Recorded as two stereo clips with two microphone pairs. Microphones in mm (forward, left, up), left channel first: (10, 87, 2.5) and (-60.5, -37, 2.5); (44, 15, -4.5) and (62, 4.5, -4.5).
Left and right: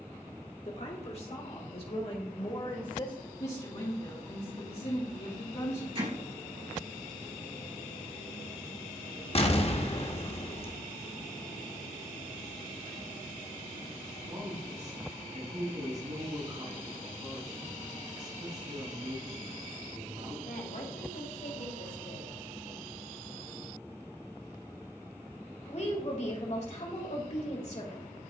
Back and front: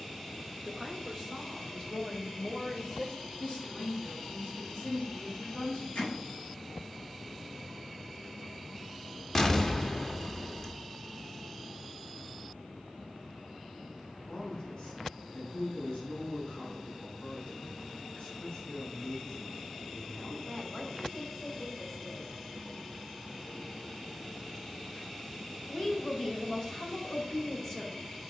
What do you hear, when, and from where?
0.7 s a woman speaking: 75° left, 1.4 m; by 3.3 s 115° left, 2.5 m
3.4 s a woman speaking: 95° left, 3 m
6.0 s hammering: 170° right, 3.5 m
9.3 s an explosion: 90° left, 0.9 m
14.2 s a woman speaking: 160° right, 3.5 m
20.4 s a woman speaking: 80° left, 2 m
25.7 s a woman speaking: 90° left, 2.5 m